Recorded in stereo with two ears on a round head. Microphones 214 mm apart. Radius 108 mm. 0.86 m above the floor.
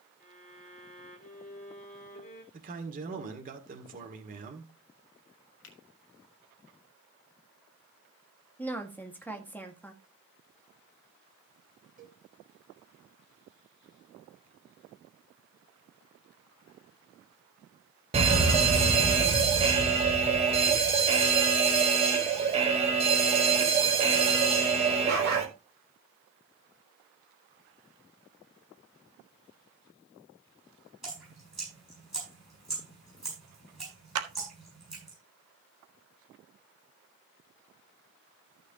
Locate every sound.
0.2 s a violin: 30° left (ahead or behind), 3 m
2.5 s a man speaking: 35° right (ahead or behind), 2.0 m
5.6 s a finger snap: 65° left (ahead or behind), 2.0 m
8.6 s a woman speaking: 5° left (ahead or behind), 1.6 m
12.0 s a cowbell: 35° right (ahead or behind), 4 m
18.1 s a fire alarm: 25° right (ahead or behind), 1.9 m
25.1 s a dog barking: 40° right (ahead or behind), 8.5 m
31.0 s dripping: 5° right (ahead or behind), 6.5 m
34.1 s a clap: 65° right (ahead or behind), 1.6 m